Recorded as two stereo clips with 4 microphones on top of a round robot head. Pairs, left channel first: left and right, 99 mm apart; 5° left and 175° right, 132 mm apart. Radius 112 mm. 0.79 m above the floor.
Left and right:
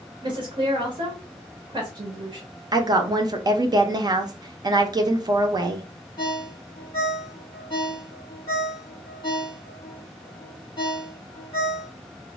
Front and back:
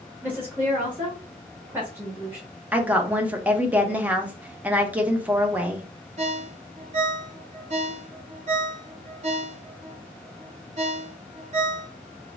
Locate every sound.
0.2 s a woman speaking: 105° right, 0.9 m
2.7 s a woman speaking: 105° right, 0.6 m
6.2 s a ringtone: 155° left, 0.6 m